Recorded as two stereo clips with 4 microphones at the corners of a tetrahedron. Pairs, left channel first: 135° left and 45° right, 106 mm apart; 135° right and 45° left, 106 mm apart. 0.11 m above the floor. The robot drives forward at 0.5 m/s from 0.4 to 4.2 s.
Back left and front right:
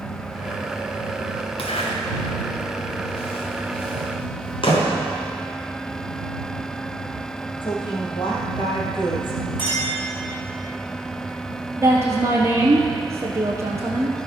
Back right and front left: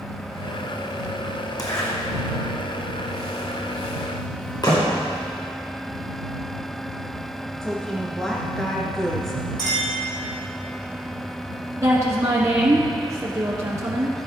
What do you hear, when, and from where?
1.6 s a zipper: 165° left, 1.9 m; by 5.0 s 175° left, 3 m
7.6 s a woman speaking: 140° left, 2.5 m
9.6 s a clink: 175° left, 4.5 m
11.8 s a woman speaking: straight ahead, 1.3 m